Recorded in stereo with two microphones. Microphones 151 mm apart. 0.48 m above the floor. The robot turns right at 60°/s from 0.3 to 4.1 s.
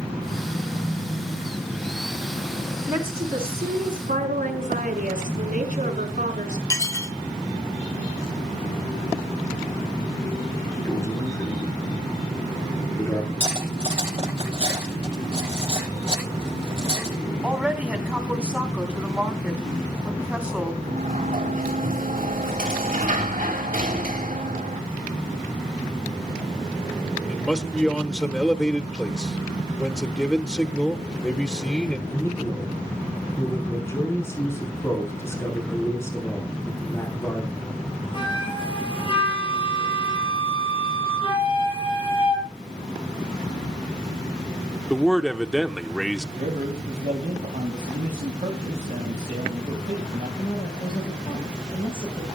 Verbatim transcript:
Next to the serious vital anxiety as to the nature of her father's already had Kaporisako to the market for the vessel. It must be on some elevated place, whence a given signal may be seen and who with luxurious use of both discovered the least of all, that garden. The word evidently raised. River is legend on the innocent purchase and sale of the fleet, nothing more as of the point, unless the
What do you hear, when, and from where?
2.9 s a woman speaking: 175° right, 5 m; by 6.6 s 100° right, 5 m
6.7 s dishes clattering: 20° left (ahead or behind), 0.5 m
10.8 s a man speaking: 20° left (ahead or behind), 7.5 m
13.4 s cutlery clinking: 40° right (ahead or behind), 9 m
17.4 s a woman speaking: 10° right (ahead or behind), 3 m
20.8 s a sliding door: 70° right (ahead or behind), 3.5 m
27.3 s a man speaking: 5° left (ahead or behind), 1.0 m
32.1 s a man speaking: 20° left (ahead or behind), 5 m
38.1 s a flute: 35° left (ahead or behind), 6.5 m
44.9 s a man speaking: centre (ahead or behind), 0.8 m
46.4 s a man speaking: 55° right (ahead or behind), 2.5 m
50.4 s a woman speaking: 35° left (ahead or behind), 10 m